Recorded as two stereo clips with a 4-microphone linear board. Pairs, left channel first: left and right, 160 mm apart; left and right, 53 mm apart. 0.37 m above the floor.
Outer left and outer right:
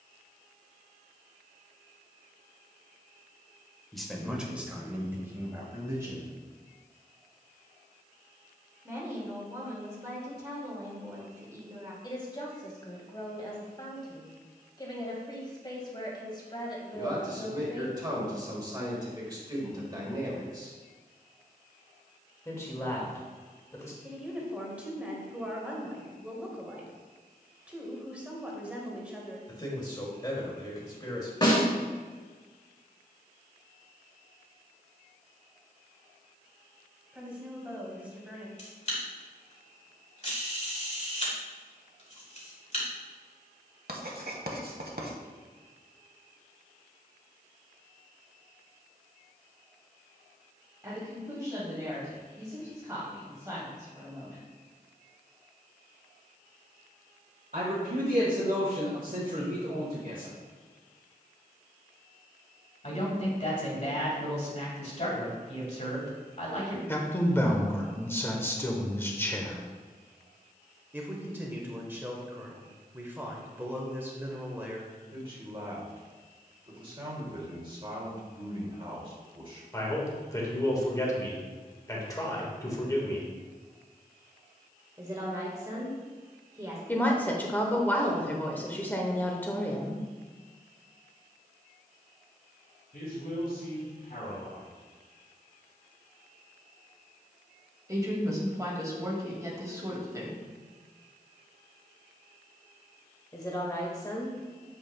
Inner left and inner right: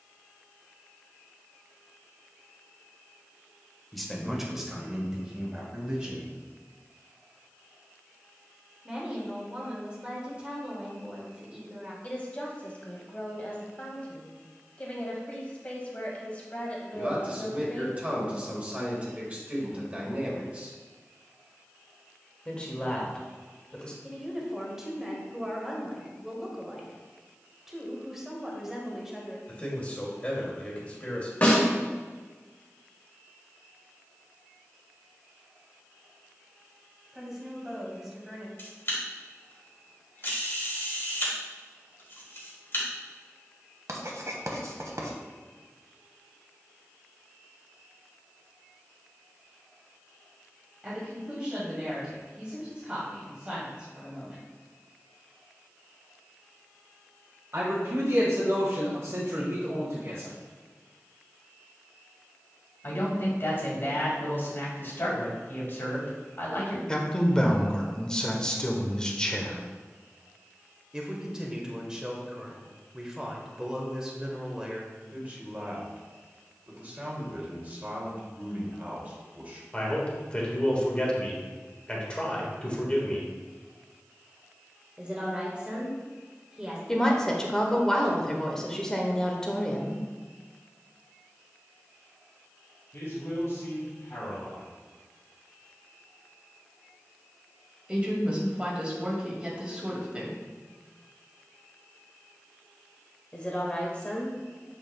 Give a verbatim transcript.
He spent much of his time in thinking about religion. Many adult women slide to temple rainbows to eat the wrap. It is just as good grown as a fountain, giving it a free space where it can spread at You will ought to as a submit your playground. tongue to some scientific student of dynamics. Then she laughed. But the In a uniform, two men who are unlike will look alike. Two who somewhat resemble each other. The thing was so evidently a conspiracy. From his new abode, Mister Vernon. At the conclusion of the narrative, he sipped his coffee in silence for a moment. I repudiate the notion of central heat altogether. I don't think that's a bad little snack to start with, he observed. I like your... Captain Baumgarten sat still in his chair. If we continue to unshell the kernel, we find, below this mineral layer... Then she laughed, but the sound of it in the silent, brooding house was... I hope that you will forget me, and try to forgive me. Is it all right, son? He asked. She might set Chicago wild with her voice if she sang in the auditorium. His will seemed paralyzed. Adrian doesn't find us working at this sort of thing. Is it all right, son?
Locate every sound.
3.9 s a man speaking: centre (ahead or behind), 1.0 m; by 6.3 s 20° right (ahead or behind), 2 m
8.8 s a woman speaking: 20° right (ahead or behind), 1.5 m
12.0 s a woman speaking: 25° left (ahead or behind), 1.6 m
16.9 s a man speaking: 25° right (ahead or behind), 1.9 m
22.4 s a man speaking: 20° left (ahead or behind), 1.5 m
24.0 s a woman speaking: 10° right (ahead or behind), 1.3 m
29.5 s a man speaking: 25° left (ahead or behind), 1.8 m
31.4 s a snare drum: 30° left (ahead or behind), 1.7 m
37.1 s a woman speaking: 10° right (ahead or behind), 1.7 m
38.6 s a camera shutter: 45° left (ahead or behind), 1.9 m
43.9 s writing: 75° right (ahead or behind), 1.0 m
50.8 s a woman speaking: 20° right (ahead or behind), 1.7 m
57.5 s a man speaking: 55° right (ahead or behind), 1.4 m
62.8 s a man speaking: 45° left (ahead or behind), 2.5 m
66.9 s a man speaking: 15° left (ahead or behind), 0.8 m
70.9 s a man speaking: 15° right (ahead or behind), 1.0 m
75.1 s a man speaking: 30° right (ahead or behind), 1.6 m
79.7 s a man speaking: 20° left (ahead or behind), 1.2 m
85.0 s a woman speaking: 20° right (ahead or behind), 1.2 m
86.9 s a woman speaking: 10° left (ahead or behind), 0.8 m
92.9 s a man speaking: 55° left (ahead or behind), 2 m
97.9 s a woman speaking: 20° right (ahead or behind), 1.7 m
103.3 s a woman speaking: 25° left (ahead or behind), 1.1 m